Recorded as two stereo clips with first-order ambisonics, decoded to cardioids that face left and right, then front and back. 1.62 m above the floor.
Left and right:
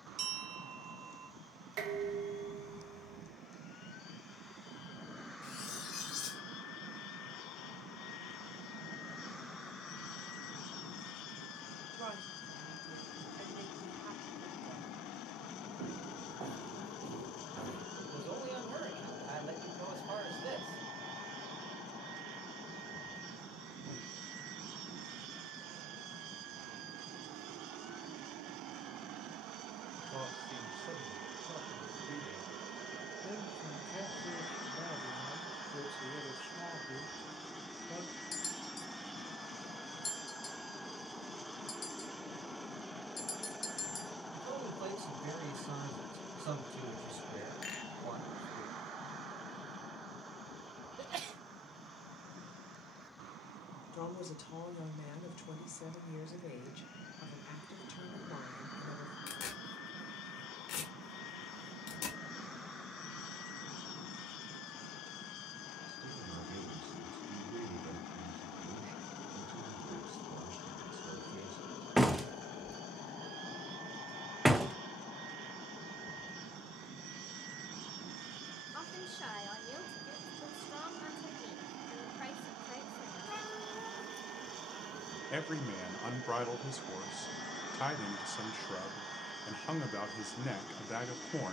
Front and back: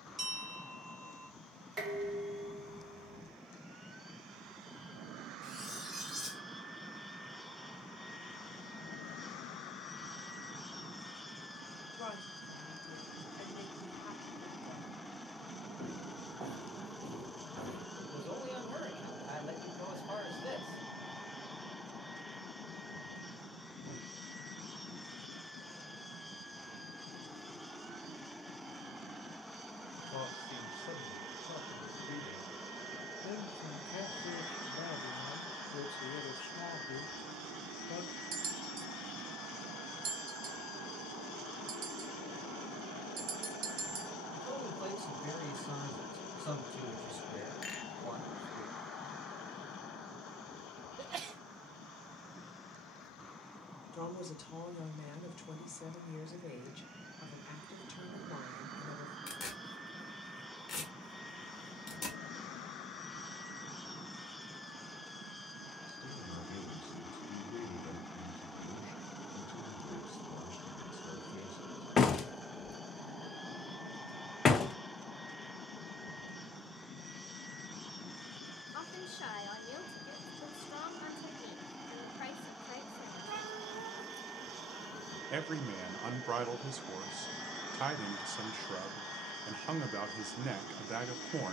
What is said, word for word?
Some two inches square, one, two. John was a tall young man of twenty-seven years of age, of an active turn of mind, and of a... Stephen argues that he really went into the ocean until the boats washed in its whole faces. Shy on meal tickets, but strong on technique and the price of tight sand. Every man unbridled his horse, tied him to some shrub, and hung about his neck a bag of corn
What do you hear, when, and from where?
0.2 s a bell: 115° right, 1.6 m
1.8 s dishes clattering: 110° right, 2.5 m
5.4 s cutlery clinking: 80° left, 2.5 m
11.9 s a woman speaking: 55° right, 1.2 m
15.8 s footsteps: 85° right, 4 m; by 17.9 s 110° right, 4 m
17.9 s a man speaking: 110° right, 4 m
23.8 s a whoosh: 85° right, 3 m
30.0 s a man speaking: 30° right, 0.9 m
33.2 s a man speaking: 5° left, 0.6 m
38.3 s a bell: 155° left, 1.2 m
44.3 s a man speaking: 90° right, 4 m
47.6 s a rattle: 50° left, 0.8 m
51.0 s a sneeze: 130° right, 0.7 m
53.9 s a woman speaking: 65° left, 1.7 m
59.3 s tearing paper: 70° left, 1.7 m
65.9 s a man speaking: 50° right, 1.3 m
72.0 s a door slam: 5° right, 0.5 m
78.7 s a woman speaking: 5° left, 0.9 m
83.3 s a cat meowing: straight behind, 1.0 m
85.3 s a man speaking: 170° left, 0.6 m